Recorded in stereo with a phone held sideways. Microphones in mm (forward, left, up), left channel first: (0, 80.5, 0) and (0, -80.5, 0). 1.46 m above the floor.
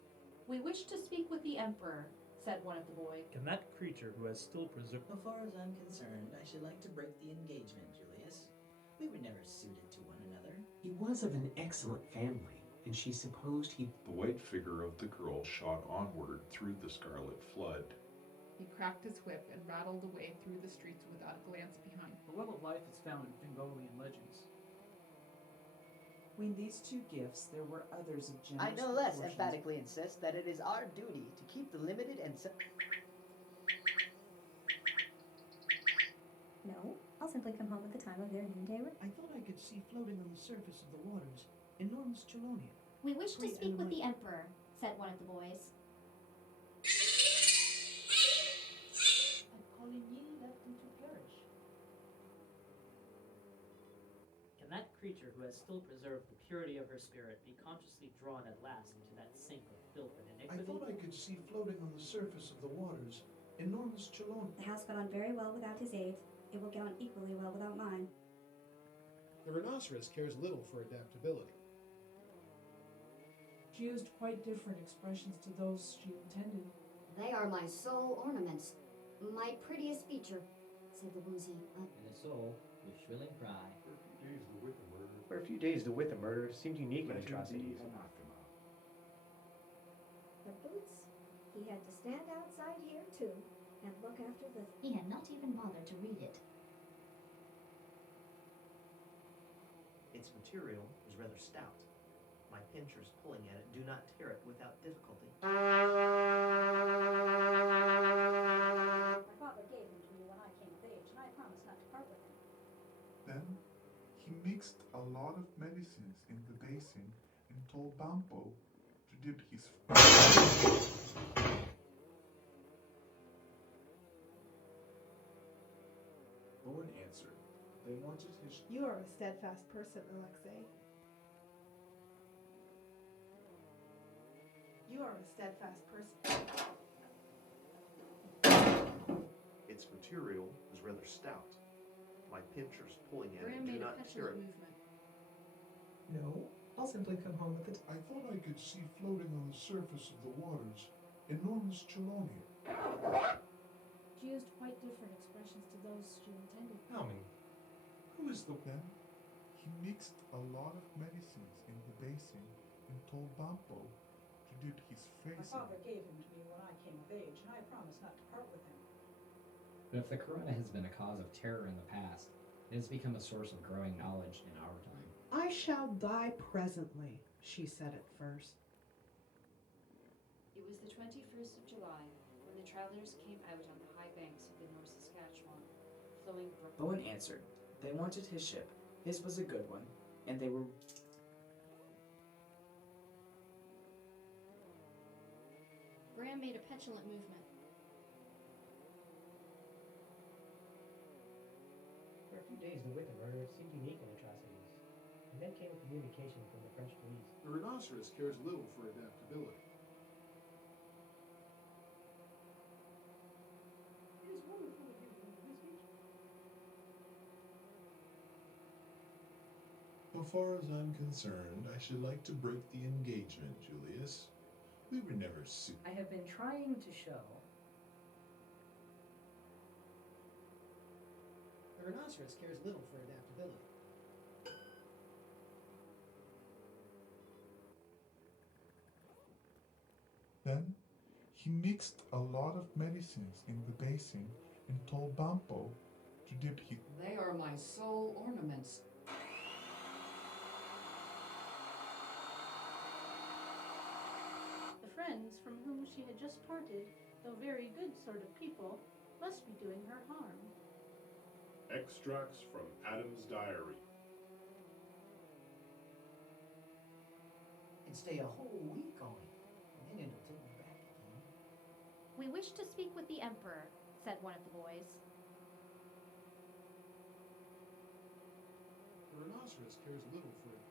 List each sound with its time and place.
0.5 s a woman speaking: 30° right (ahead or behind), 1.1 m
3.3 s a man speaking: 75° right (ahead or behind), 0.5 m
5.1 s a man speaking: 40° right (ahead or behind), 1.2 m
10.8 s a woman speaking: 40° right (ahead or behind), 1.1 m
14.1 s a man speaking: 5° left (ahead or behind), 0.8 m
18.6 s a woman speaking: 60° right (ahead or behind), 0.6 m
22.3 s a man speaking: 20° left (ahead or behind), 0.6 m
26.4 s a woman speaking: 15° right (ahead or behind), 0.6 m
28.6 s a man speaking: 25° left (ahead or behind), 0.5 m
32.6 s a bird: 30° right (ahead or behind), 0.8 m
36.6 s a woman speaking: 15° left (ahead or behind), 0.6 m
39.0 s a man speaking: 50° right (ahead or behind), 0.7 m
43.0 s a woman speaking: 30° left (ahead or behind), 0.8 m
46.8 s a bird: 30° right (ahead or behind), 0.7 m
49.5 s a woman speaking: 30° right (ahead or behind), 1.2 m
54.6 s a man speaking: 5° right (ahead or behind), 1.2 m
60.5 s a man speaking: 40° right (ahead or behind), 1.5 m
64.6 s a woman speaking: 35° right (ahead or behind), 0.9 m
69.5 s a man speaking: 55° left (ahead or behind), 0.6 m
73.7 s a woman speaking: 45° right (ahead or behind), 1.7 m
77.1 s a woman speaking: 50° right (ahead or behind), 1.6 m
82.0 s a man speaking: 70° right (ahead or behind), 0.7 m
83.8 s a man speaking: 65° right (ahead or behind), 1.3 m
85.3 s a man speaking: 5° right (ahead or behind), 0.7 m
87.0 s a man speaking: 10° left (ahead or behind), 0.9 m
90.4 s a woman speaking: 55° right (ahead or behind), 0.9 m
94.8 s a woman speaking: 80° right, 1.0 m
100.1 s a man speaking: 15° right (ahead or behind), 1.0 m
105.4 s a trumpet: 40° right (ahead or behind), 1.3 m
109.3 s a woman speaking: 20° right (ahead or behind), 1.0 m
113.3 s a man speaking: centre (ahead or behind), 1.1 m
119.9 s breaking glass: 15° left (ahead or behind), 0.9 m
126.6 s a man speaking: 30° right (ahead or behind), 0.8 m
128.7 s a woman speaking: 45° left (ahead or behind), 0.7 m
134.9 s a woman speaking: 40° right (ahead or behind), 1.4 m
136.2 s a door slam: 65° right (ahead or behind), 1.7 m
139.7 s a man speaking: 15° right (ahead or behind), 0.9 m
143.4 s a woman speaking: 65° right (ahead or behind), 0.9 m
146.1 s a woman speaking: 80° right, 1.3 m
147.9 s a man speaking: 50° right (ahead or behind), 1.6 m
152.7 s a zipper: 5° right (ahead or behind), 0.9 m
154.2 s a woman speaking: 35° right (ahead or behind), 0.6 m
156.9 s a man speaking: 75° right (ahead or behind), 1.3 m
158.7 s a man speaking: 50° left (ahead or behind), 0.7 m
165.4 s a woman speaking: 70° right (ahead or behind), 1.5 m
169.9 s a man speaking: 75° right (ahead or behind), 0.7 m
175.3 s a woman speaking: 50° left (ahead or behind), 0.5 m
180.6 s a woman speaking: 40° right (ahead or behind), 1.0 m
186.8 s a man speaking: 20° left (ahead or behind), 1.0 m
190.8 s crumpling: 35° right (ahead or behind), 1.0 m
196.1 s a woman speaking: 50° right (ahead or behind), 0.7 m
202.3 s a man speaking: 60° right (ahead or behind), 1.1 m
207.4 s a man speaking: 15° left (ahead or behind), 0.8 m
214.2 s a man speaking: 65° right (ahead or behind), 1.2 m
220.1 s a man speaking: 70° right (ahead or behind), 1.0 m
225.8 s a man speaking: 65° right (ahead or behind), 1.2 m
231.8 s a man speaking: 50° right (ahead or behind), 0.7 m
234.4 s a piano: 65° right (ahead or behind), 1.5 m
240.4 s a man speaking: 40° left (ahead or behind), 0.7 m
246.9 s a woman speaking: 55° right (ahead or behind), 1.3 m
249.1 s a blender: 15° left (ahead or behind), 1.1 m
254.8 s a woman speaking: 15° right (ahead or behind), 0.9 m
261.7 s a man speaking: 5° left (ahead or behind), 0.8 m
267.9 s a man speaking: 50° right (ahead or behind), 1.5 m
272.2 s a woman speaking: 10° right (ahead or behind), 0.5 m
279.1 s a man speaking: 65° right (ahead or behind), 0.7 m